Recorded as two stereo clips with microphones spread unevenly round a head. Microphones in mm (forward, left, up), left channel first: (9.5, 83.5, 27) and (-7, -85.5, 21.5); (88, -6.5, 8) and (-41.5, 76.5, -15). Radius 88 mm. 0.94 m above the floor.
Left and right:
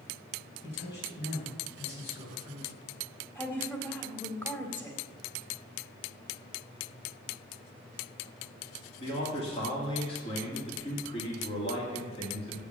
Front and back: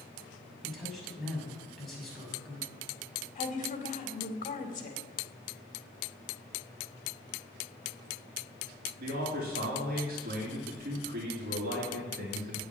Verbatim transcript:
He touched it now as he saw her go. Have you forgotten who guards it? The author solemnly explained that the two creeds were alike in things and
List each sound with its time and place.
0.6 s a man speaking: 55° left, 5.5 m
3.4 s a woman speaking: 5° left, 2 m
9.0 s a man speaking: 140° left, 2.5 m